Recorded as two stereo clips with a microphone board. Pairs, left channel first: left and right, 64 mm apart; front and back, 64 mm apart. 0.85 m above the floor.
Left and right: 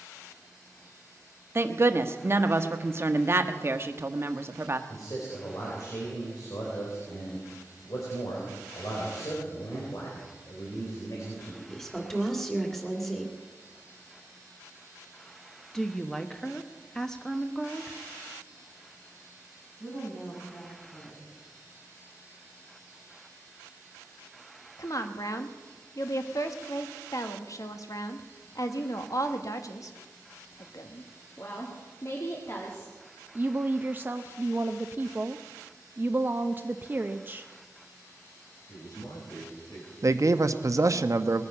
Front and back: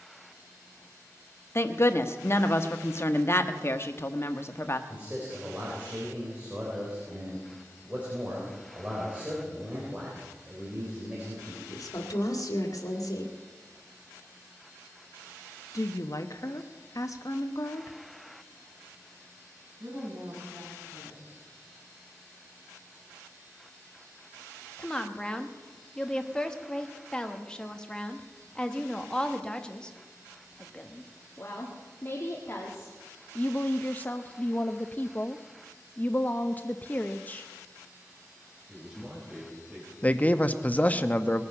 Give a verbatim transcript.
Thank goodness none of us were concerned in that affair, she told the members of her bath. Consist of a lot of shavings, sawdust, and what's more, a lot of soot and lampblack that we use to mix with the It's up to us, Your Excellency. Do you like her? Asked Ermengarde. Come on, Brown. You'll be a first-rate fellow to show us round, as you know all the dodges. Okay. Well, maybe it does. You believe yourself to be one of the people. You belong to the peerage. They gave us possession of their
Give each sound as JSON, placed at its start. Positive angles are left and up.
{"t": 1.6, "sound": "a woman speaking", "azimuth_deg": -45, "distance_m": 1.1}
{"t": 4.9, "sound": "a man speaking", "azimuth_deg": 115, "distance_m": 4.0}
{"t": 11.7, "sound": "a woman speaking", "azimuth_deg": 5, "distance_m": 2.5}
{"t": 15.7, "sound": "a woman speaking", "azimuth_deg": 5, "distance_m": 0.9}
{"t": 19.8, "sound": "a woman speaking", "azimuth_deg": 150, "distance_m": 7.0}
{"t": 24.8, "sound": "a woman speaking", "azimuth_deg": 75, "distance_m": 1.2}
{"t": 31.4, "sound": "a woman speaking", "azimuth_deg": 50, "distance_m": 2.0}
{"t": 33.4, "sound": "a woman speaking", "azimuth_deg": -50, "distance_m": 0.6}
{"t": 38.7, "sound": "a man speaking", "azimuth_deg": 105, "distance_m": 8.5}
{"t": 40.0, "sound": "a man speaking", "azimuth_deg": -65, "distance_m": 0.8}